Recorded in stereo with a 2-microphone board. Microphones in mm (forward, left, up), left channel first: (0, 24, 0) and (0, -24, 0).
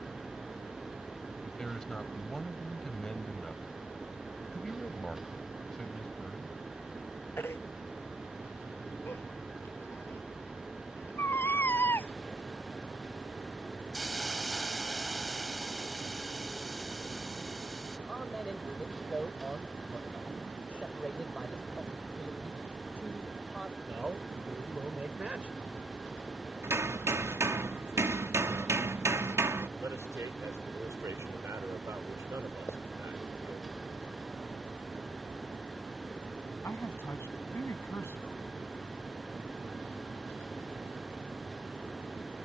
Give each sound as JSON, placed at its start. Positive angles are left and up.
{"t": 1.4, "sound": "a man speaking", "side_deg": 15}
{"t": 7.4, "sound": "a baby crying", "side_deg": 55}
{"t": 13.9, "sound": "a hiss", "side_deg": 5}
{"t": 18.1, "sound": "a man speaking", "side_deg": 20}
{"t": 23.9, "sound": "a man speaking", "side_deg": -30}
{"t": 26.6, "sound": "hammering", "side_deg": -70}
{"t": 29.8, "sound": "a man speaking", "side_deg": -80}
{"t": 32.7, "sound": "a pop", "side_deg": 40}
{"t": 36.6, "sound": "a man speaking", "side_deg": 60}